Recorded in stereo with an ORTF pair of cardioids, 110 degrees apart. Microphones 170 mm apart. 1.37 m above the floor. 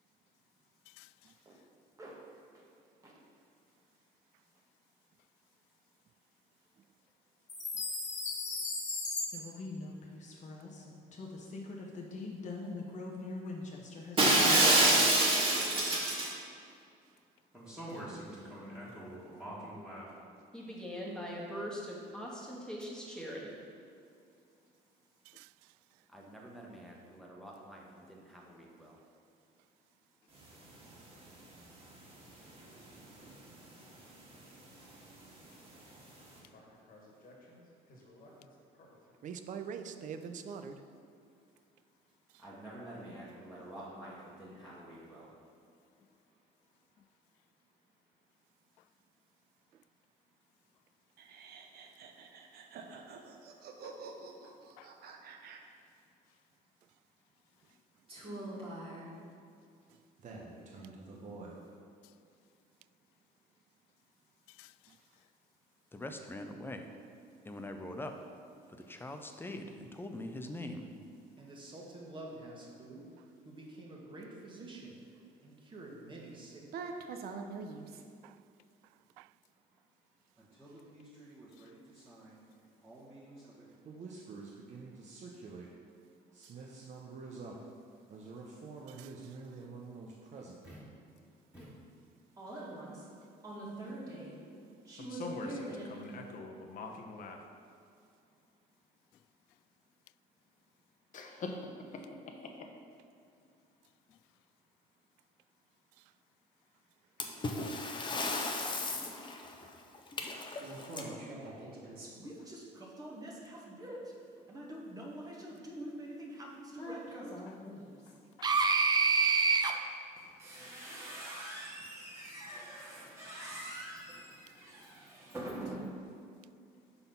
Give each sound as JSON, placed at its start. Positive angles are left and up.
{"t": 1.4, "sound": "a zipper", "azimuth_deg": -20, "distance_m": 1.1}
{"t": 7.5, "sound": "a chime", "azimuth_deg": 45, "distance_m": 1.6}
{"t": 9.3, "sound": "a woman speaking", "azimuth_deg": 45, "distance_m": 0.8}
{"t": 14.2, "sound": "breaking glass", "azimuth_deg": -35, "distance_m": 1.6}
{"t": 17.5, "sound": "a man speaking", "azimuth_deg": -5, "distance_m": 1.9}
{"t": 20.5, "sound": "a woman speaking", "azimuth_deg": 5, "distance_m": 1.5}
{"t": 26.1, "sound": "a man speaking", "azimuth_deg": 0, "distance_m": 1.1}
{"t": 30.3, "sound": "ticking", "azimuth_deg": -30, "distance_m": 1.8}
{"t": 36.5, "sound": "a man speaking", "azimuth_deg": 55, "distance_m": 1.6}
{"t": 39.2, "sound": "a man speaking", "azimuth_deg": -50, "distance_m": 0.5}
{"t": 42.4, "sound": "a man speaking", "azimuth_deg": -5, "distance_m": 1.5}
{"t": 51.2, "sound": "laughter", "azimuth_deg": -70, "distance_m": 0.9}
{"t": 58.1, "sound": "a woman speaking", "azimuth_deg": -30, "distance_m": 1.9}
{"t": 60.2, "sound": "a man speaking", "azimuth_deg": -45, "distance_m": 1.1}
{"t": 65.9, "sound": "a man speaking", "azimuth_deg": 15, "distance_m": 0.5}
{"t": 71.4, "sound": "a man speaking", "azimuth_deg": -30, "distance_m": 1.4}
{"t": 76.7, "sound": "a woman speaking", "azimuth_deg": -65, "distance_m": 0.7}
{"t": 80.4, "sound": "a man speaking", "azimuth_deg": -15, "distance_m": 1.5}
{"t": 83.8, "sound": "a man speaking", "azimuth_deg": -45, "distance_m": 0.7}
{"t": 90.6, "sound": "a thud", "azimuth_deg": -5, "distance_m": 2.0}
{"t": 92.4, "sound": "a woman speaking", "azimuth_deg": -20, "distance_m": 1.9}
{"t": 95.0, "sound": "a man speaking", "azimuth_deg": 55, "distance_m": 0.9}
{"t": 101.1, "sound": "laughter", "azimuth_deg": 50, "distance_m": 0.8}
{"t": 107.2, "sound": "a splash", "azimuth_deg": 30, "distance_m": 0.7}
{"t": 110.6, "sound": "a woman speaking", "azimuth_deg": -65, "distance_m": 1.9}
{"t": 112.2, "sound": "a man speaking", "azimuth_deg": -20, "distance_m": 1.2}
{"t": 116.8, "sound": "a woman speaking", "azimuth_deg": 25, "distance_m": 1.0}
{"t": 118.4, "sound": "a scream", "azimuth_deg": -25, "distance_m": 0.6}
{"t": 120.2, "sound": "a squeak", "azimuth_deg": -15, "distance_m": 1.4}